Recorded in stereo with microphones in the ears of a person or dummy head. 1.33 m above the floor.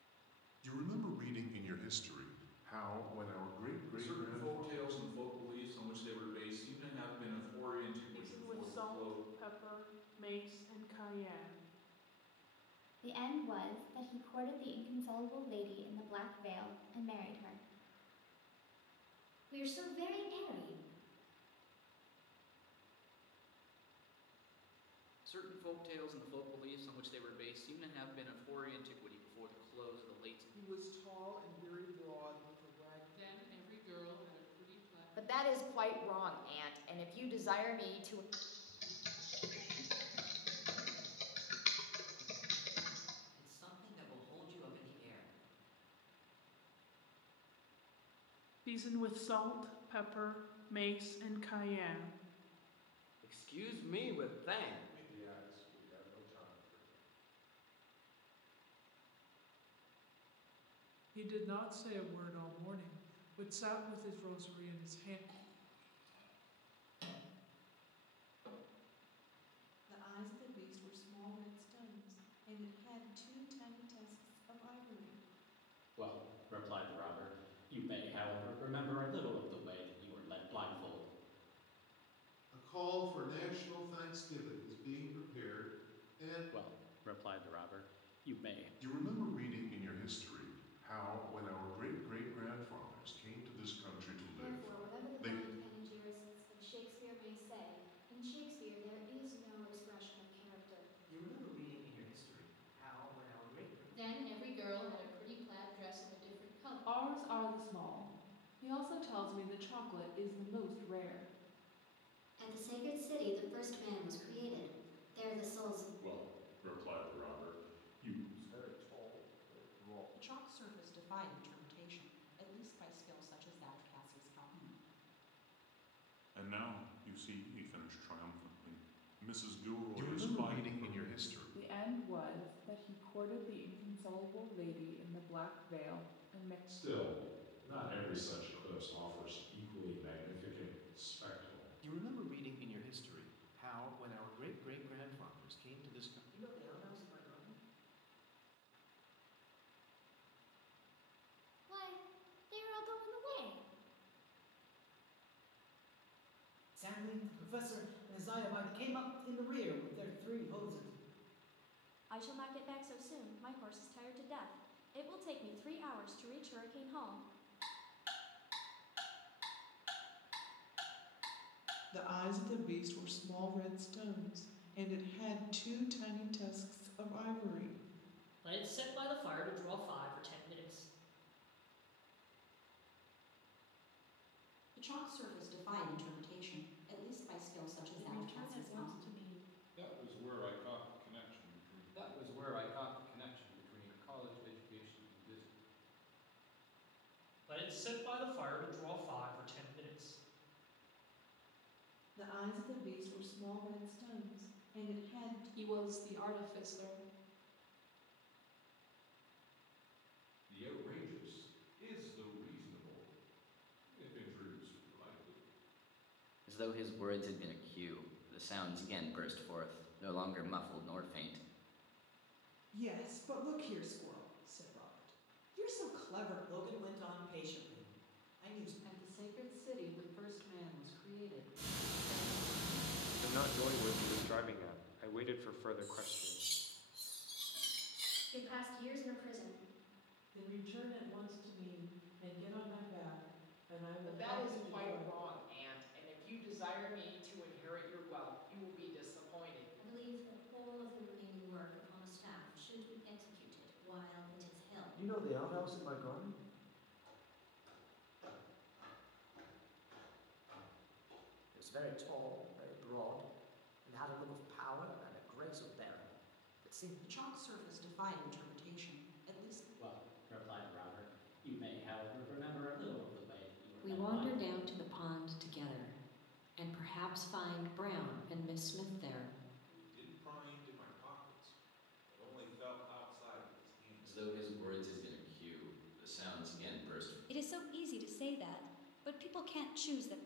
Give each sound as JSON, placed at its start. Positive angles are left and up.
{"t": 0.6, "sound": "a man speaking", "side_deg": -75, "distance_m": 1.1}
{"t": 4.0, "sound": "a man speaking", "side_deg": -80, "distance_m": 3.0}
{"t": 8.1, "sound": "a woman speaking", "side_deg": 25, "distance_m": 0.8}
{"t": 13.0, "sound": "a woman speaking", "side_deg": 85, "distance_m": 0.9}
{"t": 19.5, "sound": "a woman speaking", "side_deg": -45, "distance_m": 1.6}
{"t": 25.3, "sound": "a man speaking", "side_deg": 45, "distance_m": 0.9}
{"t": 30.5, "sound": "a woman speaking", "side_deg": -15, "distance_m": 1.1}
{"t": 33.1, "sound": "a woman speaking", "side_deg": -55, "distance_m": 1.1}
{"t": 35.2, "sound": "a woman speaking", "side_deg": 70, "distance_m": 0.7}
{"t": 38.3, "sound": "typing on a keyboard", "side_deg": 45, "distance_m": 0.6}
{"t": 43.4, "sound": "a man speaking", "side_deg": -70, "distance_m": 2.5}
{"t": 48.7, "sound": "a woman speaking", "side_deg": 65, "distance_m": 0.5}
{"t": 53.2, "sound": "a woman speaking", "side_deg": 50, "distance_m": 0.7}
{"t": 54.9, "sound": "a man speaking", "side_deg": -45, "distance_m": 3.0}
{"t": 61.1, "sound": "a woman speaking", "side_deg": -50, "distance_m": 0.7}
{"t": 65.3, "sound": "a clink", "side_deg": -60, "distance_m": 1.3}
{"t": 69.9, "sound": "a woman speaking", "side_deg": 20, "distance_m": 1.5}
{"t": 76.0, "sound": "a man speaking", "side_deg": -25, "distance_m": 2.0}
{"t": 82.5, "sound": "a man speaking", "side_deg": 35, "distance_m": 2.5}
{"t": 86.5, "sound": "a man speaking", "side_deg": 70, "distance_m": 0.5}
{"t": 88.8, "sound": "a man speaking", "side_deg": 5, "distance_m": 1.9}
{"t": 94.4, "sound": "a woman speaking", "side_deg": -20, "distance_m": 2.0}
{"t": 101.1, "sound": "a man speaking", "side_deg": -80, "distance_m": 3.0}
{"t": 103.9, "sound": "a woman speaking", "side_deg": -30, "distance_m": 3.0}
{"t": 106.9, "sound": "a woman speaking", "side_deg": 40, "distance_m": 0.9}
{"t": 112.4, "sound": "a woman speaking", "side_deg": -80, "distance_m": 2.5}
{"t": 116.0, "sound": "a man speaking", "side_deg": -60, "distance_m": 1.7}
{"t": 118.3, "sound": "a man speaking", "side_deg": 40, "distance_m": 0.9}
{"t": 120.2, "sound": "a woman speaking", "side_deg": 55, "distance_m": 1.2}
{"t": 126.3, "sound": "a man speaking", "side_deg": -40, "distance_m": 0.7}
{"t": 130.0, "sound": "a man speaking", "side_deg": 55, "distance_m": 1.1}
{"t": 131.6, "sound": "a woman speaking", "side_deg": 45, "distance_m": 0.5}
{"t": 136.7, "sound": "a man speaking", "side_deg": -65, "distance_m": 2.5}
{"t": 141.8, "sound": "a man speaking", "side_deg": -35, "distance_m": 0.7}
{"t": 146.3, "sound": "a man speaking", "side_deg": 0, "distance_m": 2.5}
{"t": 151.7, "sound": "a woman speaking", "side_deg": -20, "distance_m": 0.6}
{"t": 156.8, "sound": "a man speaking", "side_deg": -35, "distance_m": 1.7}
{"t": 162.1, "sound": "a woman speaking", "side_deg": -5, "distance_m": 0.8}
{"t": 167.6, "sound": "ticking", "side_deg": -10, "distance_m": 2.5}
{"t": 171.9, "sound": "a woman speaking", "side_deg": 40, "distance_m": 1.1}
{"t": 178.4, "sound": "a man speaking", "side_deg": -30, "distance_m": 1.3}
{"t": 184.8, "sound": "a woman speaking", "side_deg": 35, "distance_m": 2.5}
{"t": 188.0, "sound": "a woman speaking", "side_deg": 70, "distance_m": 0.9}
{"t": 189.8, "sound": "a man speaking", "side_deg": -40, "distance_m": 1.0}
{"t": 191.9, "sound": "a man speaking", "side_deg": -10, "distance_m": 1.1}
{"t": 197.5, "sound": "a man speaking", "side_deg": -5, "distance_m": 2.5}
{"t": 202.2, "sound": "a woman speaking", "side_deg": -15, "distance_m": 1.7}
{"t": 205.6, "sound": "a woman speaking", "side_deg": -60, "distance_m": 1.2}
{"t": 210.5, "sound": "a man speaking", "side_deg": -40, "distance_m": 2.0}
{"t": 216.5, "sound": "a man speaking", "side_deg": 15, "distance_m": 0.6}
{"t": 222.7, "sound": "a woman speaking", "side_deg": -35, "distance_m": 0.6}
{"t": 226.5, "sound": "a man speaking", "side_deg": -70, "distance_m": 2.5}
{"t": 228.8, "sound": "a woman speaking", "side_deg": 15, "distance_m": 1.1}
{"t": 231.6, "sound": "ticking", "side_deg": -55, "distance_m": 3.0}
{"t": 233.2, "sound": "a man speaking", "side_deg": 60, "distance_m": 0.6}
{"t": 235.8, "sound": "cutlery clinking", "side_deg": 0, "distance_m": 1.6}
{"t": 238.3, "sound": "a woman speaking", "side_deg": -65, "distance_m": 3.0}
{"t": 240.3, "sound": "a woman speaking", "side_deg": -80, "distance_m": 1.5}
{"t": 244.1, "sound": "a woman speaking", "side_deg": -10, "distance_m": 2.5}
{"t": 249.8, "sound": "a woman speaking", "side_deg": -80, "distance_m": 2.5}
{"t": 254.9, "sound": "a man speaking", "side_deg": 25, "distance_m": 1.0}
{"t": 257.1, "sound": "footsteps", "side_deg": -45, "distance_m": 1.9}
{"t": 261.5, "sound": "a man speaking", "side_deg": -80, "distance_m": 0.8}
{"t": 267.0, "sound": "a woman speaking", "side_deg": -70, "distance_m": 1.5}
{"t": 269.8, "sound": "a man speaking", "side_deg": 10, "distance_m": 2.0}
{"t": 273.8, "sound": "a woman speaking", "side_deg": 25, "distance_m": 1.1}
{"t": 279.7, "sound": "a man speaking", "side_deg": -30, "distance_m": 2.5}
{"t": 284.0, "sound": "a man speaking", "side_deg": -40, "distance_m": 3.5}
{"t": 287.3, "sound": "a woman speaking", "side_deg": 30, "distance_m": 0.8}